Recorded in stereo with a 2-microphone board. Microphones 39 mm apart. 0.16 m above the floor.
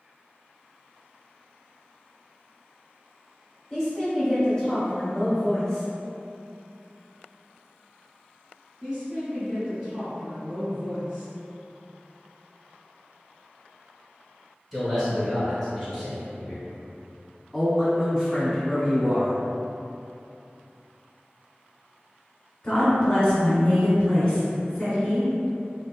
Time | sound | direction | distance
3.7 | a woman speaking | 10° left (ahead or behind) | 1.2 m
8.8 | a woman speaking | 25° right (ahead or behind) | 1.5 m
14.7 | a man speaking | 10° right (ahead or behind) | 1.9 m
17.5 | a man speaking | centre (ahead or behind) | 1.2 m
22.6 | a woman speaking | 20° left (ahead or behind) | 1.2 m